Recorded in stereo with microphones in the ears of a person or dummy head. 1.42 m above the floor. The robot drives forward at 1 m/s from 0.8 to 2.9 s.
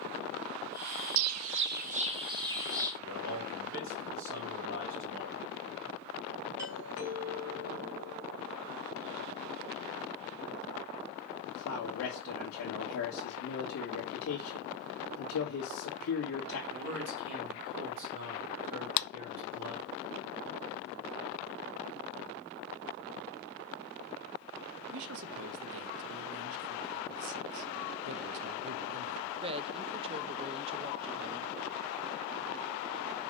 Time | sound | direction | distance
1.2 | a bird | 70° right (ahead or behind) | 0.5 m
3.0 | a man speaking | 70° right (ahead or behind) | 3.5 m
6.6 | a doorbell | 60° right (ahead or behind) | 4 m
11.4 | a man speaking | 85° left | 2 m
16.7 | a man speaking | 65° right (ahead or behind) | 3.5 m
19.0 | a clap | 60° left (ahead or behind) | 0.6 m
24.9 | a man speaking | 70° right (ahead or behind) | 1.1 m
29.4 | a woman speaking | 25° right (ahead or behind) | 0.6 m